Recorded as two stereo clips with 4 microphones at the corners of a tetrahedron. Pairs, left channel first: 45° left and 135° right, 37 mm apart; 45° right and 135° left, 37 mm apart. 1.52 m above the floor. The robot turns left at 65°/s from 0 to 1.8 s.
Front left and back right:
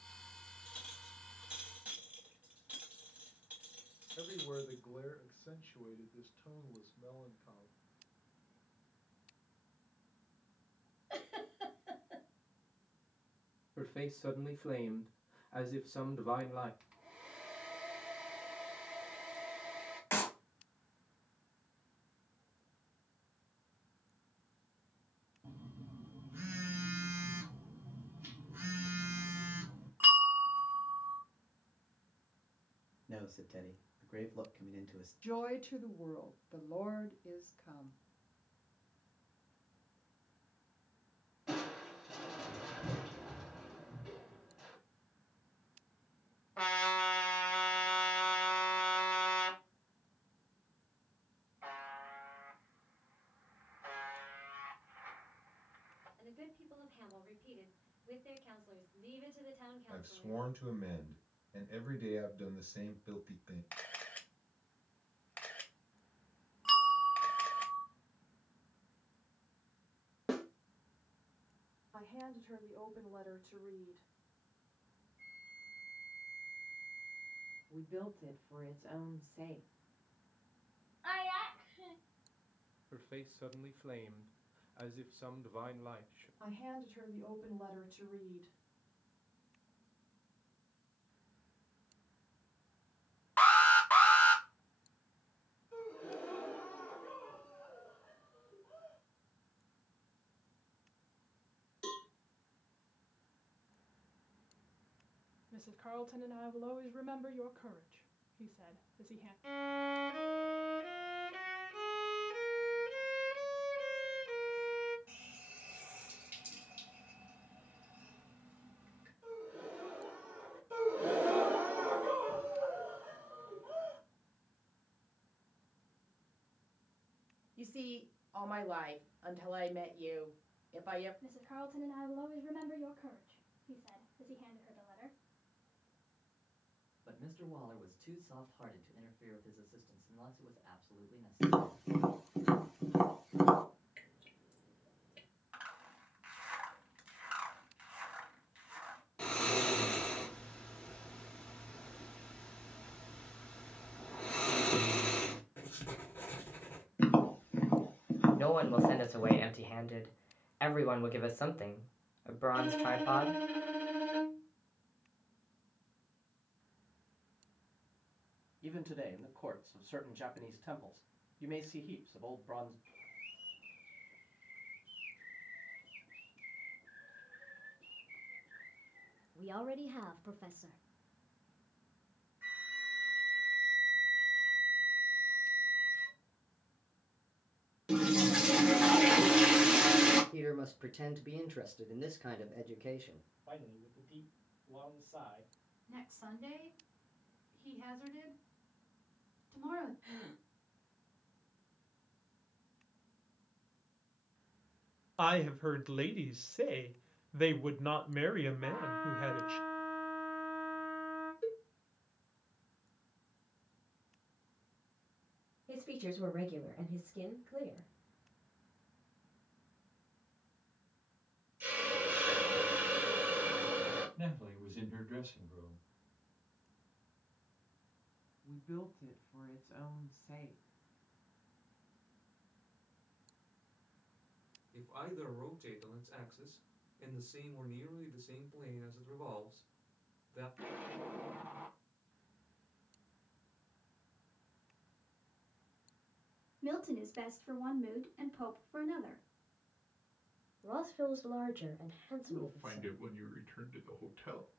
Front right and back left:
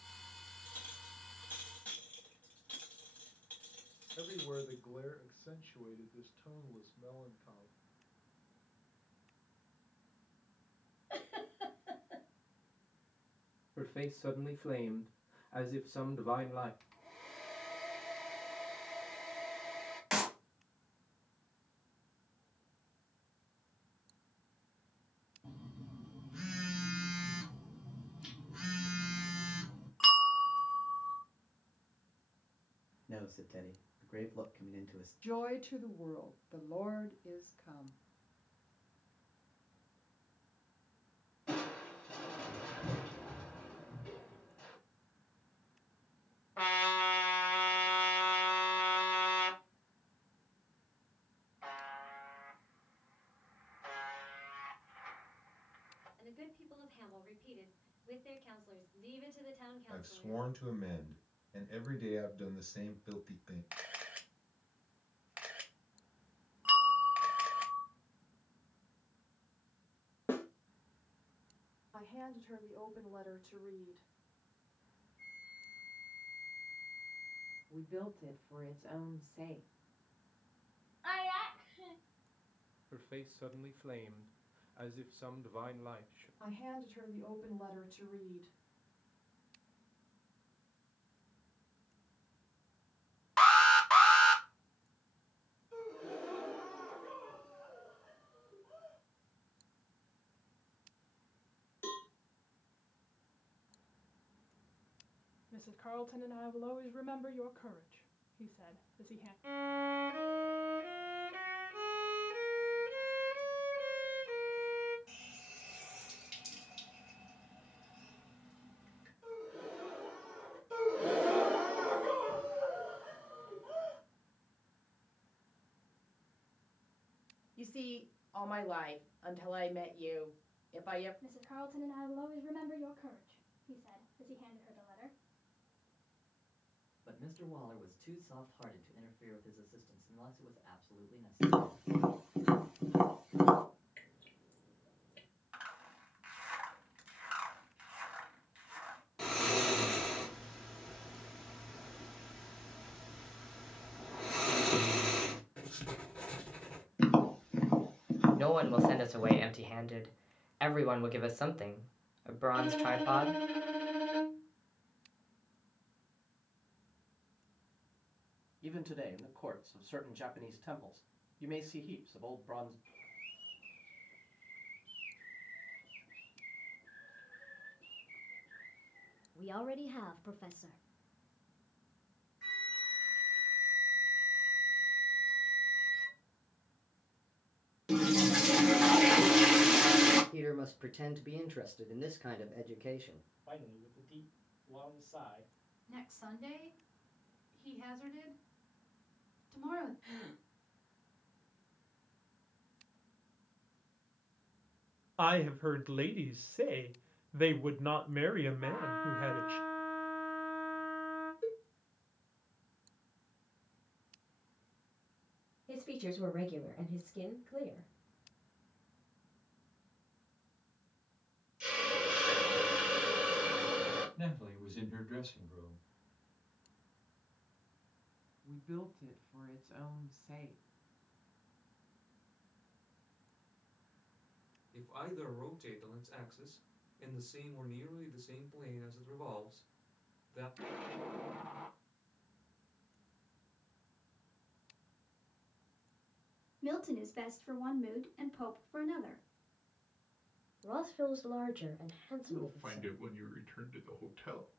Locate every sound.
0.7 s a clink: 20° right, 1.6 m; by 4.8 s 95° right, 1.6 m
4.2 s a man speaking: straight ahead, 0.9 m
11.1 s a giggle: 70° right, 1.7 m
13.8 s a man speaking: 25° right, 0.9 m
16.8 s a hair dryer: 120° right, 0.8 m
20.1 s a clap: 55° left, 1.0 m
25.4 s a phone buzzing: 150° right, 0.6 m
30.0 s a bell: 125° right, 0.8 m
33.1 s a man speaking: 85° right, 1.0 m
35.2 s a woman speaking: 5° right, 0.7 m
41.5 s crushing: 85° right, 1.5 m
46.6 s a trumpet: 10° right, 1.3 m
51.6 s a buzzer: 140° right, 2 m
56.2 s a woman speaking: 135° right, 2.5 m
59.9 s a man speaking: 120° right, 3 m
63.7 s a camera shutter: 85° left, 0.6 m
66.7 s a bell: 130° left, 0.7 m
70.3 s a snare drum: 50° right, 0.8 m
71.9 s a woman speaking: 130° right, 2.5 m
75.2 s a flute: 135° right, 2.5 m
77.7 s a woman speaking: 165° right, 2 m
81.0 s a child speaking: 160° right, 0.6 m
82.9 s a man speaking: straight behind, 0.6 m
86.4 s a woman speaking: 115° right, 1.7 m
93.4 s an alarm: 25° left, 0.7 m
95.7 s a gasp: 20° left, 0.8 m
101.8 s a cowbell: 30° right, 1.1 m
105.5 s a woman speaking: 85° right, 0.6 m
109.4 s a violin: 150° left, 0.6 m
115.1 s a running tap: 140° right, 1.7 m
119.2 s a gasp: 140° right, 1.3 m
120.7 s a gasp: 155° right, 2 m
127.6 s a woman speaking: 100° right, 1.0 m
131.2 s a woman speaking: 170° right, 1.1 m
137.0 s a man speaking: 105° right, 1.5 m
141.4 s tapping: 145° left, 0.5 m
144.0 s dripping: 85° right, 1.1 m
145.5 s a zipper: 175° right, 1.2 m
149.2 s snoring: 30° left, 1.1 m
155.6 s writing: 15° left, 0.8 m
157.0 s tapping: 20° left, 0.5 m
158.3 s a man speaking: 60° left, 0.8 m
162.5 s a violin: 165° right, 1.7 m
168.6 s a man speaking: 165° right, 1.3 m
172.8 s a bird: 90° right, 1.0 m
179.3 s a woman speaking: 95° right, 0.6 m
182.4 s a flute: 135° right, 3 m
187.9 s a toilet flushing: 165° right, 0.7 m
190.3 s a man speaking: 165° right, 0.5 m
193.5 s a man speaking: 135° right, 2.5 m
195.9 s a woman speaking: 150° right, 2.5 m
200.0 s a gasp: 130° right, 1.5 m
205.2 s a woman speaking: 160° left, 0.6 m
208.6 s a trumpet: 110° right, 1.8 m
211.4 s a cowbell: 10° right, 1.2 m
215.7 s a woman speaking: 155° right, 1.4 m
221.6 s a hiss: 160° right, 3 m
224.2 s a man speaking: 120° right, 2.5 m
228.4 s a woman speaking: 60° left, 1.1 m
234.7 s a man speaking: 140° right, 1.6 m
240.6 s an explosion: 160° right, 2 m
246.6 s a woman speaking: 130° right, 1.9 m
250.6 s a woman speaking: 165° right, 0.9 m
252.3 s a man speaking: 155° right, 2 m